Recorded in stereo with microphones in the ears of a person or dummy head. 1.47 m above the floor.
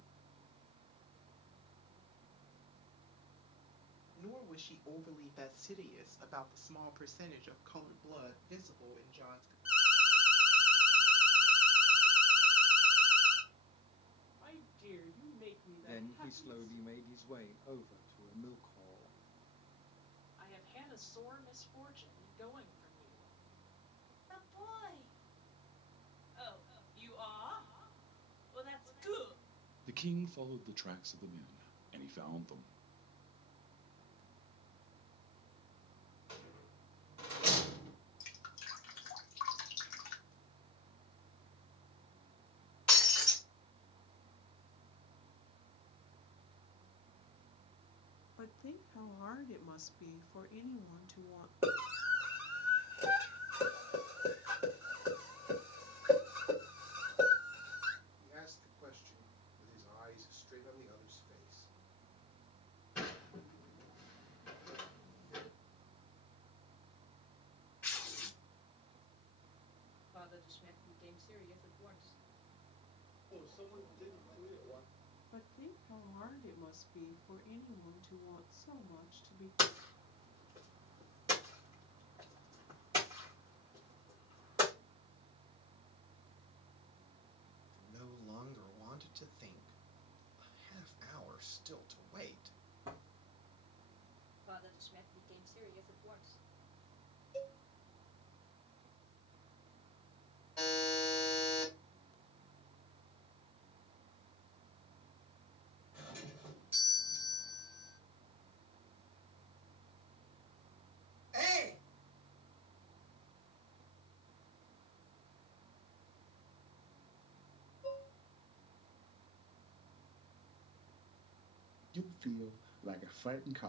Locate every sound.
4.2 s a woman speaking: 10° left (ahead or behind), 1.9 m; by 9.6 s 40° right (ahead or behind), 1.5 m
9.7 s an alarm: 5° right (ahead or behind), 1.2 m
14.4 s a woman speaking: 5° right (ahead or behind), 2.5 m
15.8 s a man speaking: 15° left (ahead or behind), 0.6 m
20.4 s a woman speaking: centre (ahead or behind), 2 m
24.3 s laughter: centre (ahead or behind), 1.6 m
29.9 s a man speaking: 50° right (ahead or behind), 0.6 m
36.3 s a rattle: 30° right (ahead or behind), 3.5 m
38.2 s dripping: 40° left (ahead or behind), 0.9 m
42.9 s breaking glass: 5° left (ahead or behind), 3.5 m
48.4 s a woman speaking: 70° left (ahead or behind), 0.6 m
51.6 s a scream: 10° right (ahead or behind), 2 m
58.2 s a man speaking: 30° right (ahead or behind), 2.5 m
63.0 s a sliding door: 5° left (ahead or behind), 2.5 m
67.8 s tearing paper: 10° left (ahead or behind), 1.0 m
70.1 s a woman speaking: centre (ahead or behind), 2.5 m
73.3 s a microwave: 5° right (ahead or behind), 2.5 m
75.3 s a woman speaking: 50° left (ahead or behind), 0.8 m
79.6 s hammering: 25° right (ahead or behind), 3 m
87.7 s a man speaking: 25° right (ahead or behind), 1.1 m
92.9 s writing: 30° right (ahead or behind), 2 m
94.5 s a woman speaking: 45° right (ahead or behind), 1.9 m
97.3 s a cowbell: 5° right (ahead or behind), 1.8 m
100.6 s a buzzer: 5° left (ahead or behind), 3.5 m
105.9 s a doorbell: 10° right (ahead or behind), 2 m
111.3 s a shout: 60° right (ahead or behind), 1.8 m
117.8 s dishes clattering: 20° right (ahead or behind), 2 m
121.9 s a man speaking: 25° right (ahead or behind), 0.7 m